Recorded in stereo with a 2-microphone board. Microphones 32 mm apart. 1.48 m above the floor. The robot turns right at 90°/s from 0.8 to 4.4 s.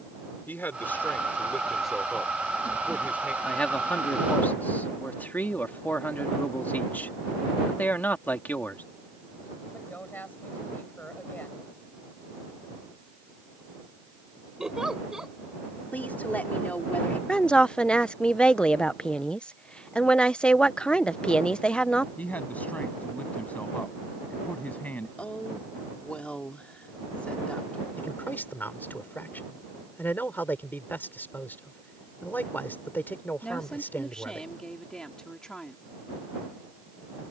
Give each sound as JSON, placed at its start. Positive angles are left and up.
{"t": 0.5, "sound": "a man speaking", "azimuth_deg": 90}
{"t": 3.5, "sound": "a man speaking", "azimuth_deg": 20}
{"t": 9.7, "sound": "a woman speaking", "side_deg": 80}
{"t": 14.6, "sound": "a giggle", "side_deg": -20}
{"t": 15.9, "sound": "a woman speaking", "side_deg": 55}
{"t": 17.3, "sound": "a woman speaking", "side_deg": 30}
{"t": 22.2, "sound": "a man speaking", "side_deg": 50}
{"t": 25.2, "sound": "a woman speaking", "side_deg": 45}
{"t": 28.0, "sound": "a man speaking", "side_deg": 90}
{"t": 33.4, "sound": "a woman speaking", "side_deg": 20}